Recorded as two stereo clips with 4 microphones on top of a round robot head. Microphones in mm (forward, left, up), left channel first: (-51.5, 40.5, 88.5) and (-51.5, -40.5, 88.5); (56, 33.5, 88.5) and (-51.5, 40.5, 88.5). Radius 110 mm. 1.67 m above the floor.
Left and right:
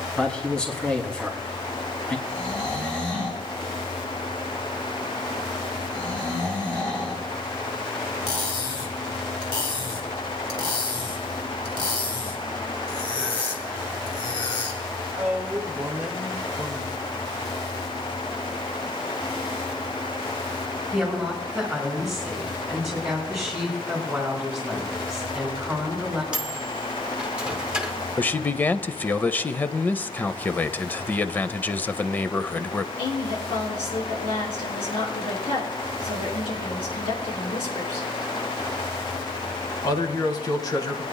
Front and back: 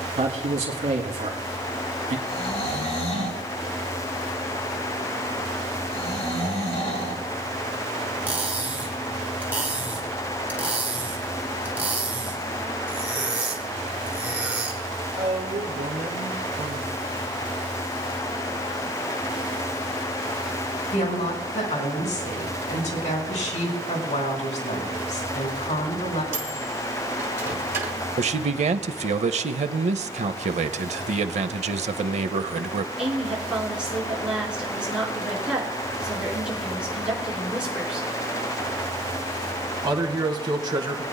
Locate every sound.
0.2 s a man speaking: 170° left, 2.5 m
2.3 s snoring: 15° left, 5 m
8.3 s cutlery clinking: 105° left, 1.4 m
15.2 s a woman speaking: 155° right, 1.1 m
20.9 s a woman speaking: 5° right, 3.5 m
26.3 s a microwave: 165° right, 1.0 m
28.2 s a man speaking: 160° left, 0.7 m
33.0 s a woman speaking: 95° left, 4.5 m
39.8 s a man speaking: 130° left, 1.8 m